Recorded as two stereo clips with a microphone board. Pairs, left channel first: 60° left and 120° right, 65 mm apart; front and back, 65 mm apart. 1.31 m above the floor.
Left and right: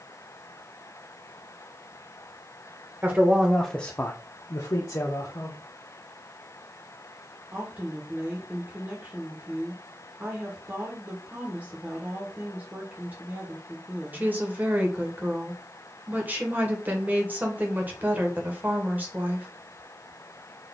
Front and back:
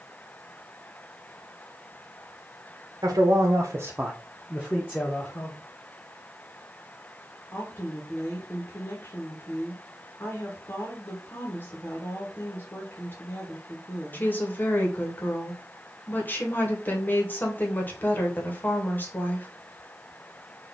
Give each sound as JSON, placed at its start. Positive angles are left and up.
{"t": 3.0, "sound": "a man speaking", "azimuth_deg": 180, "distance_m": 1.0}
{"t": 7.5, "sound": "a woman speaking", "azimuth_deg": -55, "distance_m": 1.0}
{"t": 14.1, "sound": "a woman speaking", "azimuth_deg": -60, "distance_m": 1.1}